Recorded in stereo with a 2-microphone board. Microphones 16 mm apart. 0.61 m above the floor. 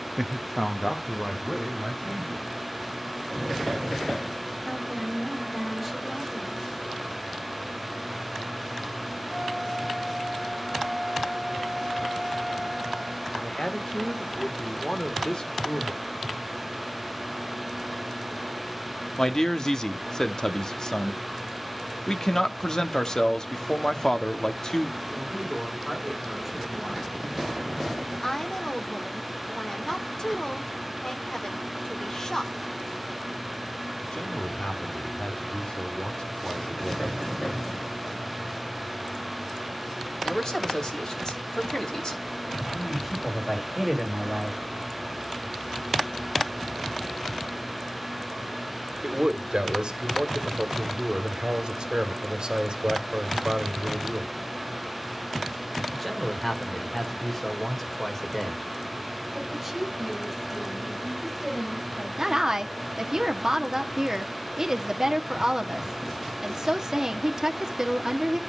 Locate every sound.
0.2 s a man speaking: 15° right (ahead or behind), 0.6 m; by 2.4 s 35° left (ahead or behind), 3.5 m
4.7 s a woman speaking: centre (ahead or behind), 5 m
9.3 s a flute: 35° left (ahead or behind), 5.5 m
13.3 s a man speaking: 50° left (ahead or behind), 1.7 m
19.2 s a man speaking: 40° left (ahead or behind), 0.9 m
25.1 s a man speaking: 5° right (ahead or behind), 5 m
28.2 s a woman speaking: 30° left (ahead or behind), 1.4 m
34.0 s a man speaking: 55° left (ahead or behind), 2 m
40.2 s a man speaking: 55° left (ahead or behind), 3 m
42.6 s a man speaking: 10° right (ahead or behind), 3 m
49.0 s a man speaking: 65° right (ahead or behind), 1.6 m
55.9 s a man speaking: 5° left (ahead or behind), 2 m
59.3 s a woman speaking: 15° right (ahead or behind), 4 m
62.2 s a woman speaking: 30° right (ahead or behind), 1.0 m